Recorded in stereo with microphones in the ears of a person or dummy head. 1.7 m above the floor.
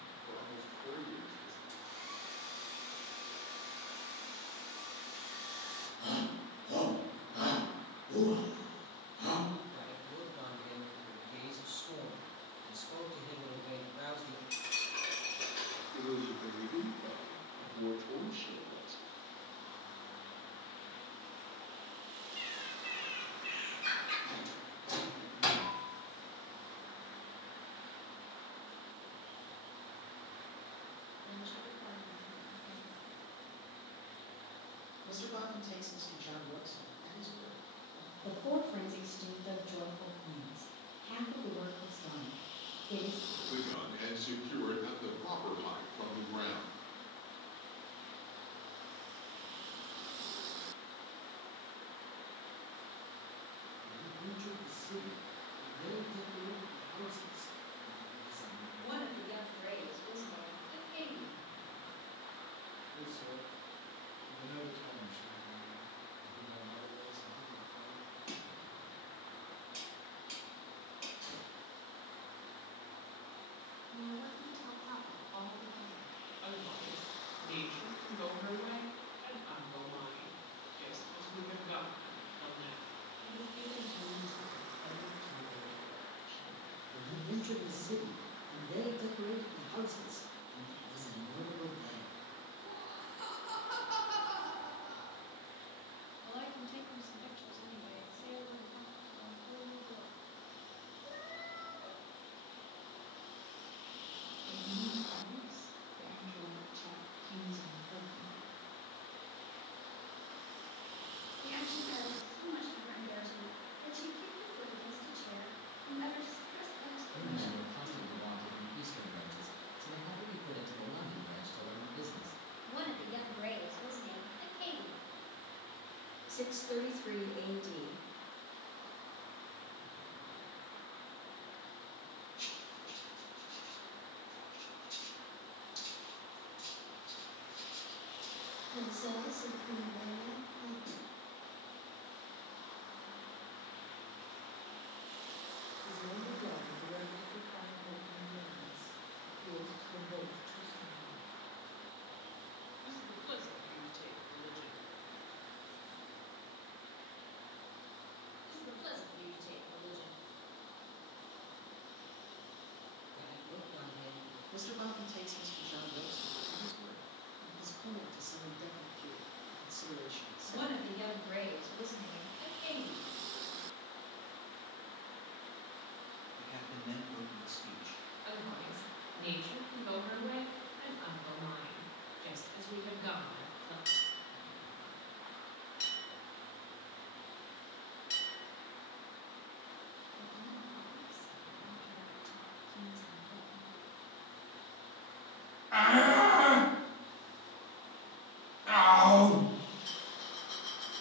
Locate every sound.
0.3 s a man speaking: 40° left (ahead or behind), 0.6 m
1.7 s a hair dryer: 60° left (ahead or behind), 1.6 m
6.0 s a shout: 70° left (ahead or behind), 1.7 m
9.7 s a man speaking: 55° left (ahead or behind), 1.0 m
14.5 s cutlery clinking: 60° left (ahead or behind), 1.5 m
15.9 s a man speaking: 70° right (ahead or behind), 0.5 m
22.4 s a bird: 20° left (ahead or behind), 1.3 m
24.2 s a drawer: 60° left (ahead or behind), 1.9 m
25.6 s a piano: 65° left (ahead or behind), 0.7 m
31.2 s a woman speaking: 40° left (ahead or behind), 1.3 m
35.0 s a man speaking: 60° left (ahead or behind), 1.0 m
38.2 s a woman speaking: 45° left (ahead or behind), 0.6 m
43.3 s a man speaking: 30° left (ahead or behind), 0.8 m
53.8 s a man speaking: 25° right (ahead or behind), 1.1 m
58.8 s a woman speaking: 85° left, 1.3 m
62.9 s a man speaking: 85° left, 1.6 m
68.3 s chopping: 40° right (ahead or behind), 0.9 m
71.2 s a gunshot: 80° left, 1.4 m
73.9 s a woman speaking: 70° right (ahead or behind), 0.7 m
76.4 s a woman speaking: 60° left (ahead or behind), 1.3 m
83.2 s a woman speaking: 30° left (ahead or behind), 1.4 m
86.9 s a man speaking: 35° right (ahead or behind), 0.7 m
92.7 s laughter: 80° right, 0.5 m
96.2 s a woman speaking: 45° left (ahead or behind), 0.6 m
101.0 s a cat meowing: 60° left (ahead or behind), 1.8 m
104.5 s a woman speaking: 10° right (ahead or behind), 0.7 m
111.4 s a woman speaking: 80° left, 1.6 m
117.1 s a man speaking: 80° right, 1.0 m
122.7 s a woman speaking: 45° left (ahead or behind), 1.1 m
126.3 s a woman speaking: 85° left, 1.8 m
132.4 s writing: 60° left (ahead or behind), 1.8 m
138.7 s a woman speaking: 20° left (ahead or behind), 1.0 m
140.8 s a snare drum: 55° left (ahead or behind), 0.5 m
145.8 s a woman speaking: 15° left (ahead or behind), 1.3 m
152.8 s a woman speaking: 70° left (ahead or behind), 0.5 m
158.4 s a woman speaking: 70° left (ahead or behind), 1.4 m
163.1 s a man speaking: 65° left (ahead or behind), 1.3 m
164.5 s a man speaking: 65° right (ahead or behind), 0.5 m
170.5 s a woman speaking: 65° left (ahead or behind), 1.3 m
176.4 s a man speaking: 20° left (ahead or behind), 0.6 m
178.2 s a woman speaking: 65° right (ahead or behind), 0.8 m
183.8 s a clink: 50° left (ahead or behind), 1.4 m
190.2 s a woman speaking: 65° left (ahead or behind), 0.6 m
195.7 s a shout: 10° left (ahead or behind), 0.5 m
199.8 s a rattle: 50° left (ahead or behind), 1.2 m